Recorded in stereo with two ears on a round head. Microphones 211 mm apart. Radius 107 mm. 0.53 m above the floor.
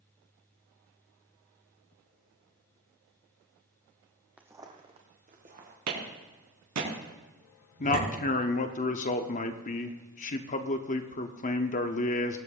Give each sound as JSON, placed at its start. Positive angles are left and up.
{"t": 4.4, "sound": "footsteps", "side_deg": -5, "distance_m": 1.1}
{"t": 5.9, "sound": "a clap", "side_deg": -75, "distance_m": 4.0}
{"t": 7.8, "sound": "a man speaking", "side_deg": 35, "distance_m": 0.7}